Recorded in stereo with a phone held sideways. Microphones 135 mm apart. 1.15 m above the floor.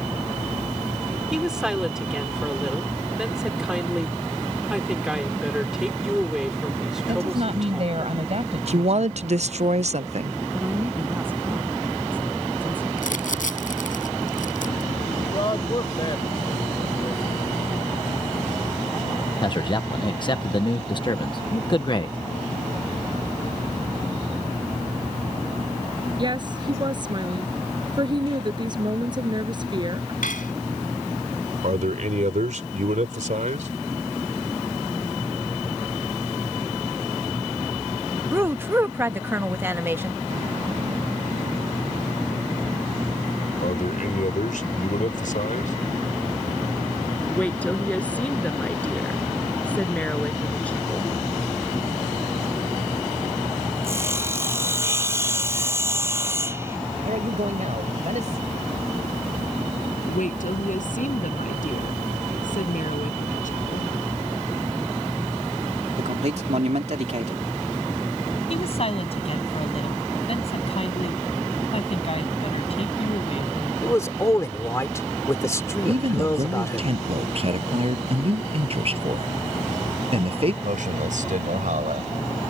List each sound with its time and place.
1.3 s a woman speaking: 5° right (ahead or behind)
7.1 s a woman speaking: 50° right (ahead or behind)
8.7 s a woman speaking: 60° right (ahead or behind)
10.5 s a woman speaking: 15° right (ahead or behind)
13.0 s crumpling: 85° left
15.3 s a man speaking: 40° left (ahead or behind)
19.4 s a man speaking: 35° left (ahead or behind)
26.2 s a woman speaking: 35° right (ahead or behind)
30.2 s cutlery clinking: 90° left
31.6 s a man speaking: 65° right (ahead or behind)
38.3 s a woman speaking: 20° right (ahead or behind)
43.6 s a man speaking: 80° left
47.3 s a woman speaking: 10° left (ahead or behind)
53.8 s sawing: 20° right (ahead or behind)
57.0 s a man speaking: 60° right (ahead or behind)
60.0 s a woman speaking: 80° left
66.0 s a man speaking: 55° right (ahead or behind)
68.5 s a woman speaking: 50° left (ahead or behind)
73.8 s a man speaking: 20° left (ahead or behind)
75.8 s a man speaking: 45° right (ahead or behind)
80.6 s a man speaking: 70° right (ahead or behind)